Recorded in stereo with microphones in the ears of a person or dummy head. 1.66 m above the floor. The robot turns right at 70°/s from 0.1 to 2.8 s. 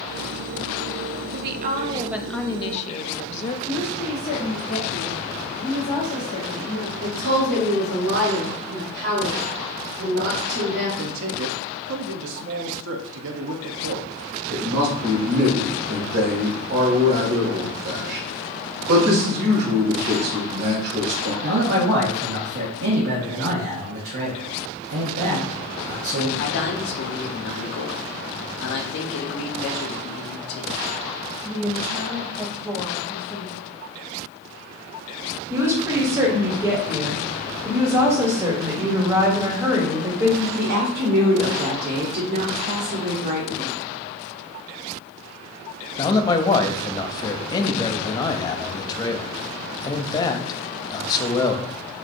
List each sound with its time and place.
1.3 s a woman speaking: 65° right, 0.6 m; by 3.6 s 35° left, 0.6 m
3.7 s a woman speaking: 40° left (ahead or behind), 1.5 m
7.0 s a woman speaking: 80° right, 1.7 m
11.0 s a man speaking: 70° right (ahead or behind), 0.7 m
14.5 s a man speaking: 55° right (ahead or behind), 1.7 m
21.4 s a man speaking: 70° right (ahead or behind), 1.2 m
26.4 s a man speaking: 65° left (ahead or behind), 1.0 m
31.4 s a woman speaking: 5° right (ahead or behind), 0.8 m
35.5 s a woman speaking: 10° right (ahead or behind), 1.3 m
40.6 s a woman speaking: 50° right (ahead or behind), 1.2 m
46.0 s a man speaking: 20° left (ahead or behind), 0.6 m